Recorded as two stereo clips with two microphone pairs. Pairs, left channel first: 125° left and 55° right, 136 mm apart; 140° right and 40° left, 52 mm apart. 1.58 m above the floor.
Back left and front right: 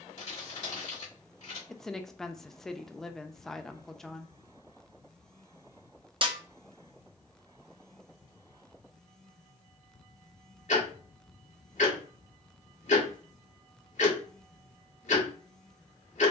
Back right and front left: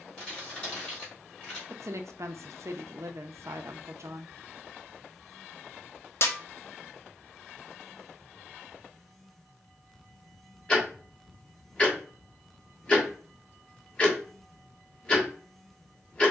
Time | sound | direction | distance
0.2 | crumpling | 155° left | 3 m
1.7 | a woman speaking | 40° left | 0.5 m
6.2 | a snare drum | 105° right | 0.6 m
10.7 | ticking | 155° left | 1.7 m